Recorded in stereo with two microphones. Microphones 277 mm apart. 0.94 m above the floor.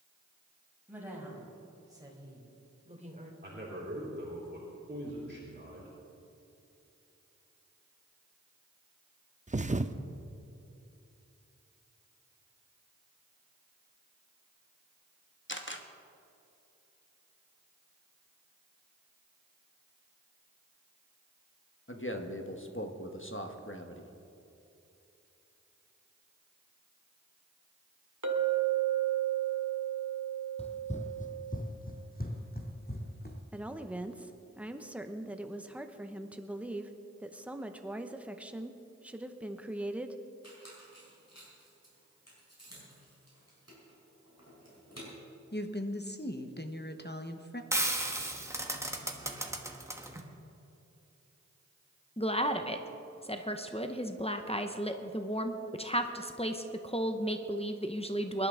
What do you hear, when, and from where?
0.9 s a woman speaking: 5° right (ahead or behind), 4.5 m; by 3.3 s 30° right (ahead or behind), 2.5 m
3.4 s a man speaking: 30° right (ahead or behind), 3.5 m
9.5 s a thud: 25° right (ahead or behind), 0.5 m
15.5 s a camera shutter: 40° left (ahead or behind), 1.0 m
21.9 s a man speaking: 45° left (ahead or behind), 1.4 m
28.2 s a clink: 85° right, 2.0 m
30.6 s running footsteps: 20° left (ahead or behind), 1.2 m; by 33.4 s 35° left (ahead or behind), 2.5 m
33.5 s a woman speaking: 5° right (ahead or behind), 0.8 m
40.4 s a squeak: 60° left (ahead or behind), 5 m
45.5 s a woman speaking: 35° left (ahead or behind), 1.0 m
47.7 s frying: 10° right (ahead or behind), 1.3 m
52.2 s a woman speaking: 20° left (ahead or behind), 0.8 m